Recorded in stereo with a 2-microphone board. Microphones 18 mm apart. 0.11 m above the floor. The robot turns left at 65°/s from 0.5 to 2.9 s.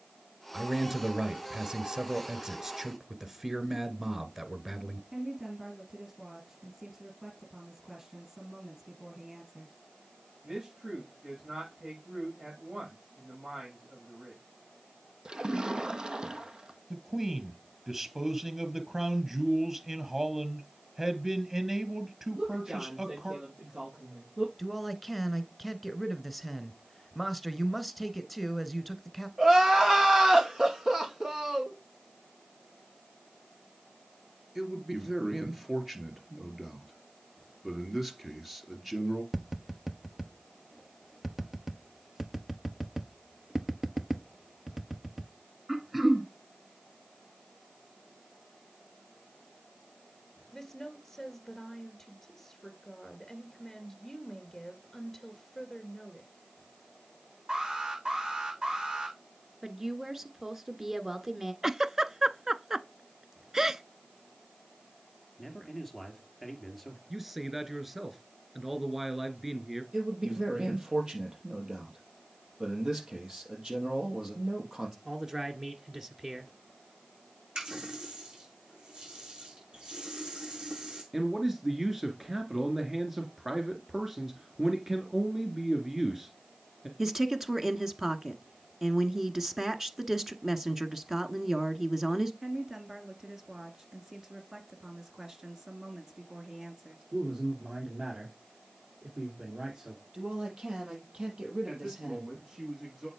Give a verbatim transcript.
I ran to the right, passing several exits choked with the fear-mad mob that were battling. Henry Dunbar looked at his watch and seemed to reflect upon this question some moments before he answered. This truth does not take root at once in the minds of the rich. The Queen, disposing of the crown jewels in Holland, had been enabled to Look, purchase John, a car. Look, do all I can. I can't get rid of this hen. Master, you must take it too, as you took the cap. It would be very unfortunate, no doubt. But in this case, a general... This note says that I am to disregard any command you may give until further notice. But you were supposed to be a wealthy man. Never in his life had he been so... You say that yourself, and all the while I've been here... It would be very unfortunate, no doubt. But in this case, a general was of no consequence. All the dried meat had disappeared. And what is the use of capital in the hands of private persons when it can only be of use? His tickets were in his pocket, and when he dispatched the district messenger to Scotland Yard, he was on his... Henry Dunbar looked at his watch and seemed to reflect upon this question some moments before he answered. Dualism of mind and matter, if we've been right so... Do all I can. I can't get rid of this hand. At this moment, she was exhausted.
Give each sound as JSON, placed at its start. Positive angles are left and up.
{"t": 0.5, "sound": "a man speaking", "azimuth_deg": 5, "distance_m": 1.7}
{"t": 5.1, "sound": "a woman speaking", "side_deg": -20, "distance_m": 2.5}
{"t": 10.4, "sound": "a man speaking", "side_deg": -55, "distance_m": 7.0}
{"t": 15.2, "sound": "a splash", "side_deg": -60, "distance_m": 0.9}
{"t": 16.9, "sound": "a man speaking", "side_deg": -20, "distance_m": 2.0}
{"t": 22.4, "sound": "a woman speaking", "side_deg": -65, "distance_m": 4.5}
{"t": 24.6, "sound": "a man speaking", "side_deg": 5, "distance_m": 1.1}
{"t": 29.4, "sound": "crying", "side_deg": -40, "distance_m": 2.5}
{"t": 34.5, "sound": "a man speaking", "side_deg": -15, "distance_m": 2.5}
{"t": 39.3, "sound": "tapping", "side_deg": -15, "distance_m": 0.7}
{"t": 45.7, "sound": "throat clearing", "side_deg": -5, "distance_m": 1.7}
{"t": 50.5, "sound": "a woman speaking", "side_deg": 10, "distance_m": 2.0}
{"t": 57.5, "sound": "an alarm", "side_deg": -70, "distance_m": 5.5}
{"t": 59.6, "sound": "a woman speaking", "side_deg": -20, "distance_m": 1.2}
{"t": 61.6, "sound": "a giggle", "side_deg": -25, "distance_m": 0.5}
{"t": 65.4, "sound": "a man speaking", "side_deg": -5, "distance_m": 2.5}
{"t": 67.1, "sound": "a man speaking", "side_deg": -10, "distance_m": 2.0}
{"t": 69.9, "sound": "a man speaking", "side_deg": -50, "distance_m": 4.0}
{"t": 75.0, "sound": "a man speaking", "side_deg": -30, "distance_m": 1.5}
{"t": 77.5, "sound": "a running tap", "side_deg": -80, "distance_m": 5.5}
{"t": 81.1, "sound": "a man speaking", "side_deg": -20, "distance_m": 1.5}
{"t": 87.0, "sound": "a woman speaking", "side_deg": -20, "distance_m": 1.1}
{"t": 92.4, "sound": "a woman speaking", "side_deg": -35, "distance_m": 1.7}
{"t": 97.1, "sound": "a man speaking", "side_deg": -55, "distance_m": 2.5}
{"t": 100.1, "sound": "a man speaking", "side_deg": -65, "distance_m": 4.5}
{"t": 101.7, "sound": "a man speaking", "side_deg": -45, "distance_m": 5.5}